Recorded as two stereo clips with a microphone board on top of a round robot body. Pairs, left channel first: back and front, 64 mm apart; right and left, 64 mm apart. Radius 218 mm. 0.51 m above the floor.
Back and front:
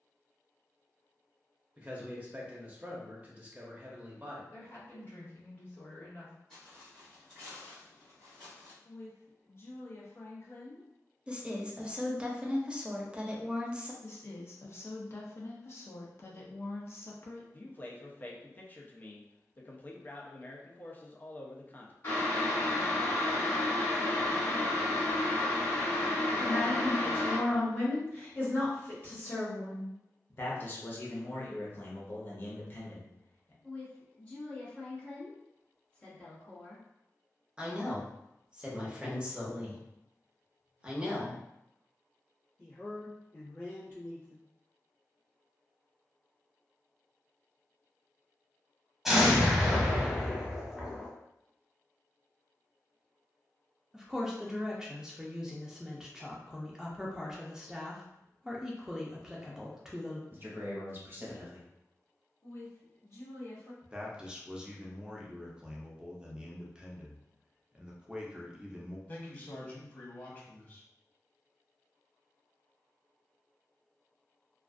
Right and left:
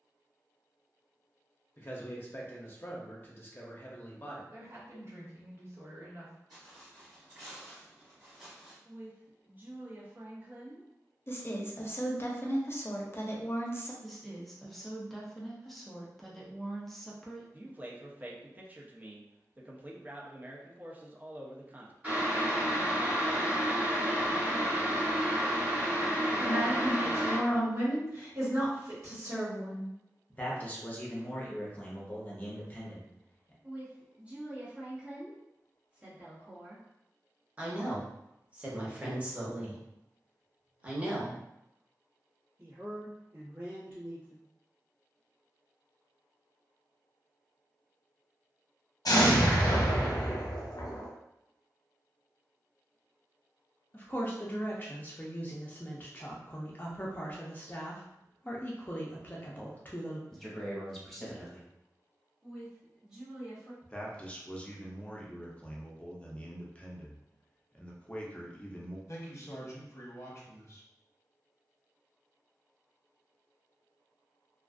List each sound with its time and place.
1.8 s a man speaking: 55° right, 0.8 m
4.5 s a woman speaking: 135° left, 1.4 m
6.5 s footsteps: 95° left, 1.2 m; by 8.8 s 175° right, 1.0 m
8.8 s a woman speaking: 145° left, 1.0 m
11.3 s a woman speaking: 65° right, 0.8 m
14.0 s a woman speaking: 175° right, 0.7 m
17.5 s a man speaking: 140° left, 0.7 m
22.0 s boiling: 155° left, 1.7 m
26.4 s a woman speaking: 125° left, 1.4 m
30.3 s a man speaking: 140° right, 1.1 m
33.6 s a woman speaking: 135° left, 1.4 m
37.6 s a woman speaking: 55° left, 1.1 m
42.6 s a man speaking: 140° left, 1.3 m
49.0 s an explosion: 85° right, 0.6 m
53.9 s a woman speaking: 70° right, 0.7 m
60.3 s a man speaking: 5° right, 1.2 m
62.4 s a woman speaking: 165° left, 1.5 m
63.8 s a man speaking: 50° right, 0.8 m
69.1 s a man speaking: 125° right, 1.0 m